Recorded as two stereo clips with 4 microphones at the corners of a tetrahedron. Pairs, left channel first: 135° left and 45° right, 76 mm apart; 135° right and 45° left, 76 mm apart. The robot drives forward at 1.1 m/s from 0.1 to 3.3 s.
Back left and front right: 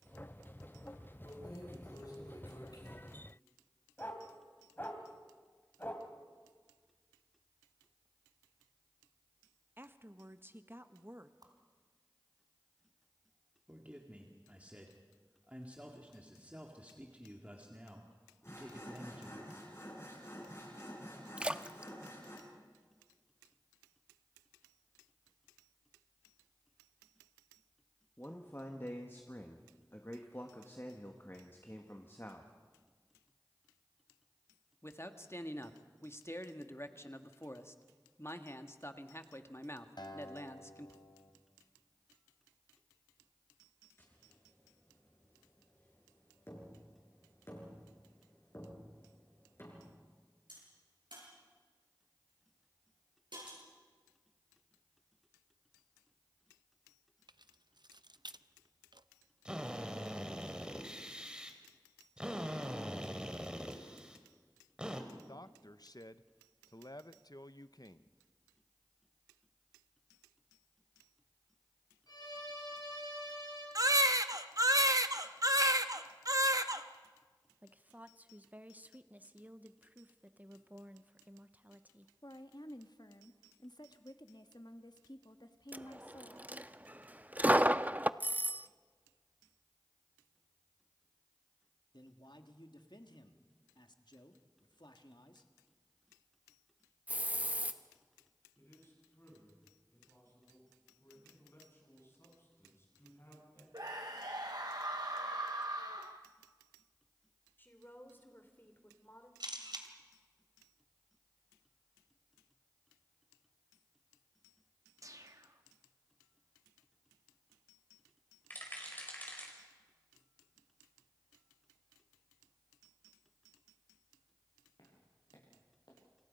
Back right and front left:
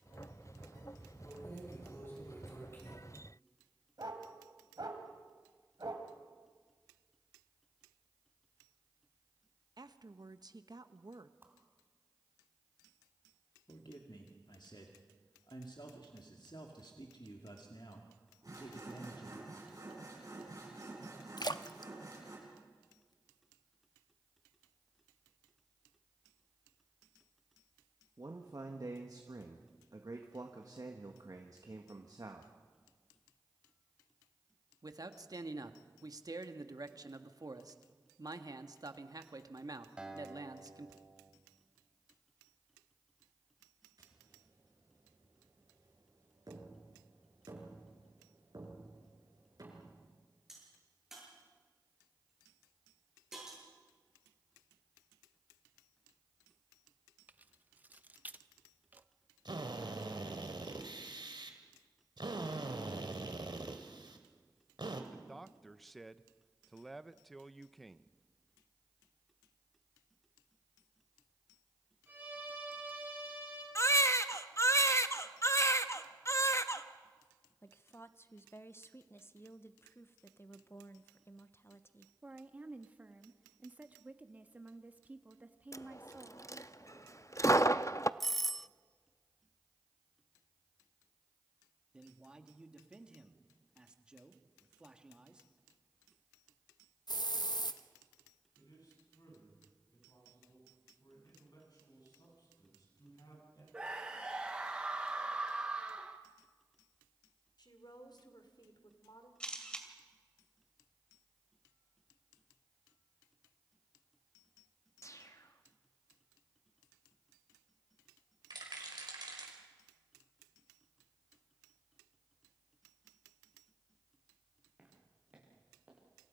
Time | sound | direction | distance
1.2 | keys jangling | 165° left | 7 m
4.0 | a dog barking | 75° left | 3 m
9.8 | a woman speaking | 15° left | 1.1 m
11.4 | a whoosh | 15° right | 2.5 m
13.7 | a man speaking | 115° right | 2.0 m
18.4 | sawing | 85° left | 9 m
21.4 | a splash | 120° right | 0.7 m
28.2 | a man speaking | 80° left | 1.5 m
34.8 | a man speaking | 80° left | 1.4 m
40.0 | a guitar | 120° left | 2.5 m
44.0 | tapping | 80° left | 7 m
50.5 | a crack | 40° right | 8.5 m
57.3 | keys jangling | 25° right | 0.5 m
59.5 | a drill | 35° left | 2 m
65.1 | a man speaking | 135° left | 0.7 m
72.1 | a violin | 110° left | 6 m
73.8 | a baby crying | 85° right | 0.9 m
77.6 | a woman speaking | 100° right | 0.9 m
82.2 | a woman speaking | 115° left | 1.4 m
85.7 | a dropped coin | 105° right | 0.5 m
88.2 | a doorbell | 55° right | 0.5 m
91.9 | a man speaking | 120° left | 1.7 m
97.1 | a hiss | 115° right | 1.1 m
98.6 | a man speaking | 170° right | 9 m
103.7 | a scream | 30° right | 1.0 m
107.6 | a woman speaking | 160° right | 3 m
109.4 | a camera shutter | 60° right | 2.5 m
115.0 | a whoosh | 90° right | 1.3 m
118.5 | a rattle | 70° left | 4.5 m
124.8 | footsteps | 115° left | 7 m